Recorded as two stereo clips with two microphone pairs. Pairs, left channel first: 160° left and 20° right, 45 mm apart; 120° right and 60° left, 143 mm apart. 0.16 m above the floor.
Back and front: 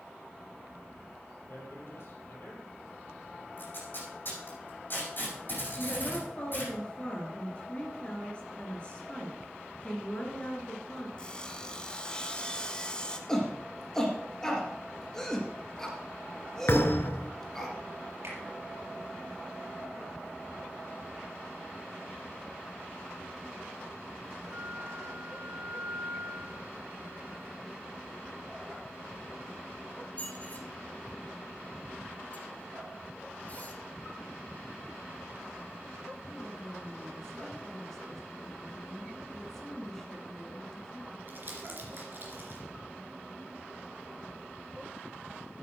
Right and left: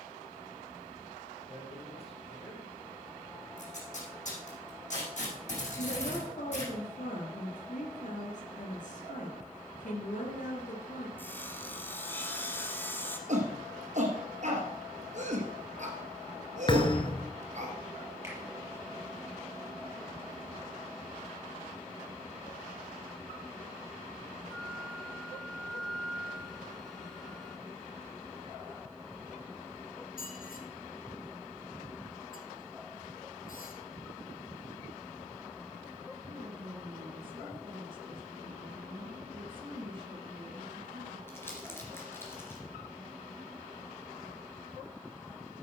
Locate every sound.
1.4 s a man speaking: 170° right, 4 m
3.6 s tape being pulled: 155° right, 6.5 m
5.8 s a woman speaking: 135° right, 3 m
11.2 s sawing: 175° right, 1.1 m
13.3 s a shout: 85° left, 3 m
16.7 s a thud: 175° right, 1.0 m
18.2 s a finger snap: 10° right, 4 m
24.5 s a flute: 30° right, 0.6 m
30.2 s a squeak: 140° right, 1.2 m
36.2 s a woman speaking: 85° left, 2 m
41.3 s crumpling: 50° right, 2.5 m